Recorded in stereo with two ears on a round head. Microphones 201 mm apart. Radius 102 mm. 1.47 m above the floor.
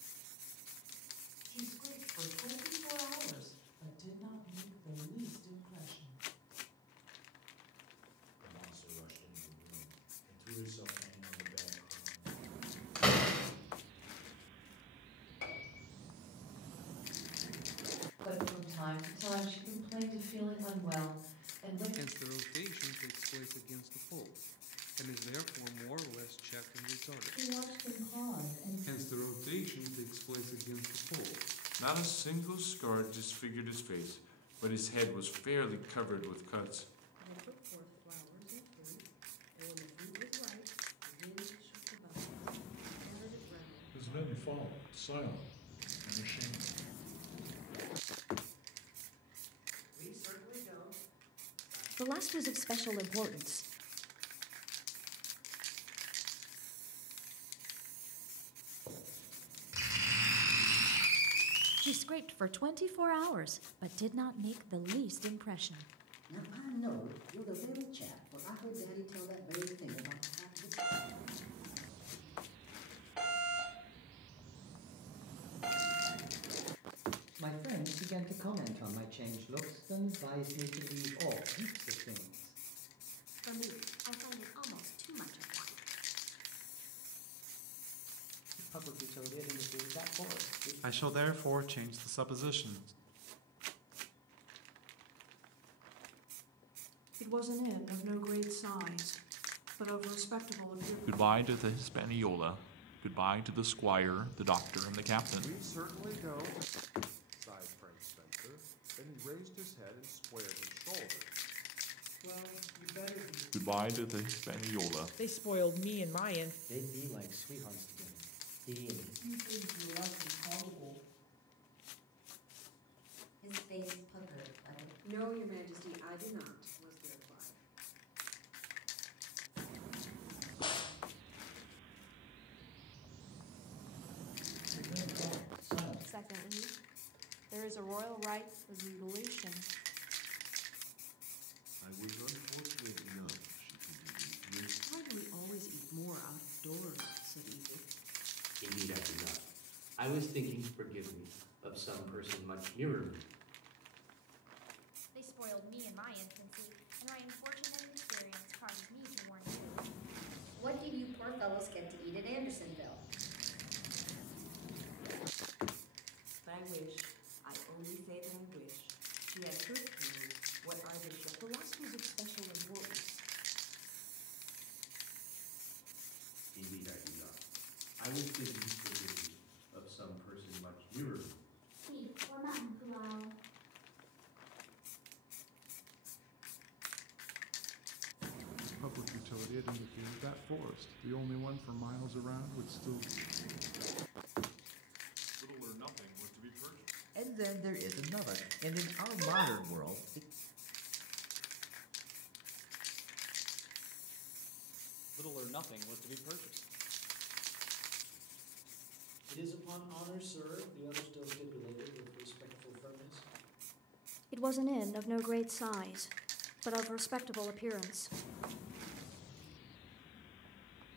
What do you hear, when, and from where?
1.5 s a woman speaking: 15° left (ahead or behind), 6 m
8.4 s a man speaking: 20° left (ahead or behind), 5 m
12.9 s a door slam: 5° left (ahead or behind), 4 m
15.4 s a piano: 75° left (ahead or behind), 3 m
18.2 s a woman speaking: 5° right (ahead or behind), 7 m
22.0 s a man speaking: 50° left (ahead or behind), 1.1 m
27.3 s a woman speaking: 10° right (ahead or behind), 8 m
28.9 s a man speaking: 60° left (ahead or behind), 1.8 m
31.8 s a man speaking: 80° left, 1.5 m
37.2 s a woman speaking: 55° right (ahead or behind), 2.5 m
43.9 s a man speaking: 50° left (ahead or behind), 2 m
50.0 s a man speaking: 35° right (ahead or behind), 5.5 m
52.0 s a woman speaking: centre (ahead or behind), 0.8 m
58.9 s writing: 15° right (ahead or behind), 4.5 m
61.8 s a woman speaking: 60° right (ahead or behind), 0.6 m
66.3 s a man speaking: 20° left (ahead or behind), 3.5 m
70.8 s a doorbell: 5° right (ahead or behind), 5.5 m
77.4 s a man speaking: 40° right (ahead or behind), 1.5 m
83.4 s a woman speaking: 55° left (ahead or behind), 1.6 m
88.6 s a man speaking: 20° left (ahead or behind), 1.8 m
90.8 s a man speaking: 65° right (ahead or behind), 1.0 m
97.2 s a woman speaking: 80° right, 1.9 m
101.1 s a man speaking: 80° right, 0.6 m
105.4 s a man speaking: 15° right (ahead or behind), 1.1 m
112.2 s a woman speaking: 35° left (ahead or behind), 3.5 m
113.5 s a man speaking: 5° right (ahead or behind), 0.7 m
115.2 s a woman speaking: 30° left (ahead or behind), 0.5 m
116.7 s a man speaking: 5° right (ahead or behind), 1.7 m
119.2 s a woman speaking: 20° right (ahead or behind), 9.5 m
123.4 s a woman speaking: 40° left (ahead or behind), 5.5 m
125.0 s a woman speaking: 20° right (ahead or behind), 4.5 m
130.6 s a crack: 20° left (ahead or behind), 0.6 m
134.7 s a man speaking: 15° left (ahead or behind), 7 m
136.1 s a woman speaking: 10° right (ahead or behind), 1.1 m
141.8 s a man speaking: 80° right, 1.5 m
144.9 s a woman speaking: 70° left (ahead or behind), 1.4 m
147.0 s a guitar: 5° right (ahead or behind), 4.5 m
148.6 s a man speaking: 30° right (ahead or behind), 3.5 m
155.2 s a woman speaking: 80° right, 1.6 m
160.6 s a woman speaking: 45° right (ahead or behind), 3 m
166.5 s a woman speaking: 60° right (ahead or behind), 2.5 m
171.4 s a woman speaking: 15° right (ahead or behind), 2.5 m
176.6 s a man speaking: 45° left (ahead or behind), 3.5 m
181.9 s a woman speaking: 30° right (ahead or behind), 5.5 m
188.6 s a man speaking: 70° right (ahead or behind), 0.8 m
193.2 s a finger snap: 5° left (ahead or behind), 8.5 m
195.4 s a man speaking: 75° right (ahead or behind), 2 m
197.2 s a man speaking: 60° right (ahead or behind), 1.1 m
199.2 s a giggle: 35° right (ahead or behind), 6 m
205.2 s a man speaking: 25° left (ahead or behind), 1.2 m
209.3 s a man speaking: centre (ahead or behind), 6 m
214.3 s a woman speaking: centre (ahead or behind), 0.6 m